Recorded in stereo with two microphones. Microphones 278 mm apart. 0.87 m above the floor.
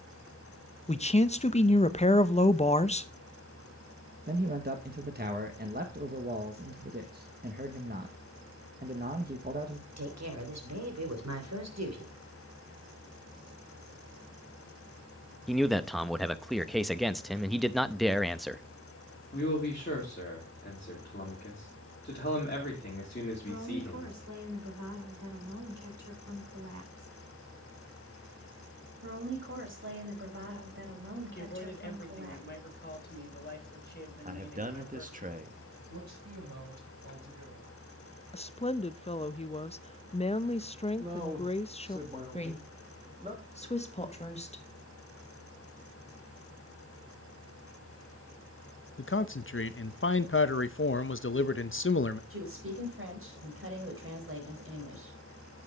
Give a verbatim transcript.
We chanced to be near a pair of low bars. Then he went up into the tower, and leapt over walls into the ditch, and heard him not. And anon he called out his... Take care of this babe, it was my first duty. He knew that Tom would have a clear case against him, and he did not dare answer. We will be sure, sir, answered Telemachus, to tell him everything as soon as we see him. Course, lay in the bravado that alone kept her from collapse. Her only course lay in the bravado that alone kept her from everything collapse. That might recall to me the life that she had been I have done at this trade. Which the amount altogether. A splendid fellow he was, manly strength no, and grace shall... Green. No. Swiss pot roast. The concentrate in fine powdery form was delivered in similar... She was speaking French and cutting would translate into English.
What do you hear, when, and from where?
0.9 s a man speaking: 25° left (ahead or behind), 0.7 m
4.3 s a man speaking: 35° right (ahead or behind), 1.2 m
9.9 s a woman speaking: 70° right (ahead or behind), 3 m
15.5 s a man speaking: centre (ahead or behind), 0.7 m
19.3 s a man speaking: 40° left (ahead or behind), 2.5 m
23.5 s a woman speaking: 80° right, 4 m
29.0 s a woman speaking: 45° right (ahead or behind), 5 m
31.4 s a man speaking: 35° left (ahead or behind), 3 m
34.2 s a man speaking: 30° right (ahead or behind), 1.0 m
35.9 s a man speaking: 75° right (ahead or behind), 6.5 m
38.3 s a woman speaking: 25° left (ahead or behind), 0.5 m
41.0 s a man speaking: 20° right (ahead or behind), 4.5 m
42.3 s a woman speaking: 25° left (ahead or behind), 1.6 m
49.0 s a man speaking: 45° left (ahead or behind), 0.6 m
52.3 s a woman speaking: 50° right (ahead or behind), 4 m